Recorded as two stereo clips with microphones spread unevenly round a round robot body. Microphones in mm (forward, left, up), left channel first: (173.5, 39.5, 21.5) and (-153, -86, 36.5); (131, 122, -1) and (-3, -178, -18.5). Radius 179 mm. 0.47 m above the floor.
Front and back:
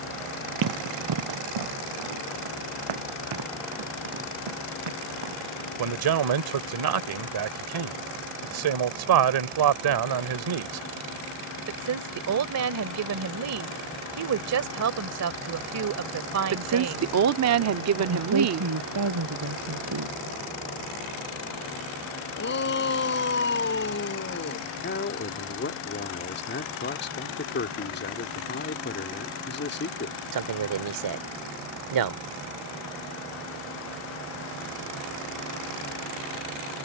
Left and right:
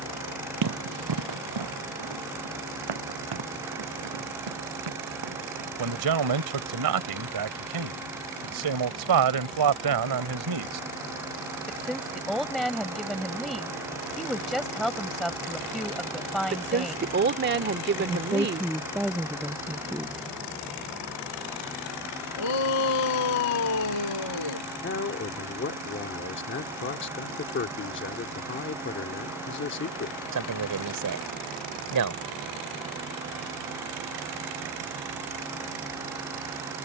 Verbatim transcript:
When the gentleman took to knocking, back he came, the same old Spot, and flopped down on his knees. But since the old man had given him leave, he would just help himself to a few of the fine but since the old man had given him leave, how in the wet wilds that fox got the turkeys out of the high butternut is a secret. Something within me said, no.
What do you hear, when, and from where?
0.6 s running footsteps: 140° right
5.8 s a man speaking: 140° right
11.7 s a woman speaking: 155° left
16.5 s a woman speaking: 150° right
18.0 s a woman speaking: 155° left
22.4 s a shout: 80° left
24.8 s a man speaking: 40° left
30.3 s a man speaking: 145° right